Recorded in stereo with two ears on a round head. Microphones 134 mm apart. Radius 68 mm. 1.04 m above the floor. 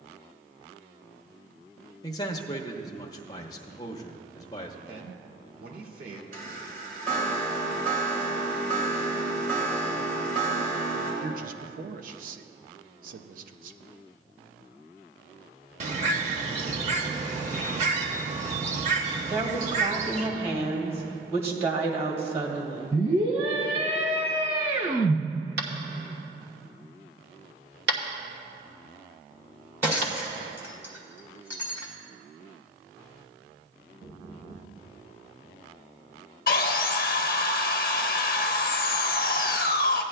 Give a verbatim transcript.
Exasperated as much by his composure as by his pen, when he failed, "You're just before us, you see," said Mister Smith. There was clapping of hands, which died out suddenly.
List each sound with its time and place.
2.0 s a man speaking: 25° left (ahead or behind), 0.8 m
4.9 s a man speaking: 70° right (ahead or behind), 1.9 m
6.3 s a chime: 55° right (ahead or behind), 4 m
11.2 s a man speaking: 60° right (ahead or behind), 0.7 m
15.8 s a bird: 50° right (ahead or behind), 0.9 m
19.3 s a woman speaking: 45° right (ahead or behind), 2.0 m
22.9 s a scream: 50° right (ahead or behind), 2 m
25.6 s tapping: 70° right (ahead or behind), 1.1 m
29.8 s breaking glass: 15° right (ahead or behind), 1.7 m
34.0 s knocking: 30° right (ahead or behind), 3 m
36.5 s sawing: 65° left (ahead or behind), 0.9 m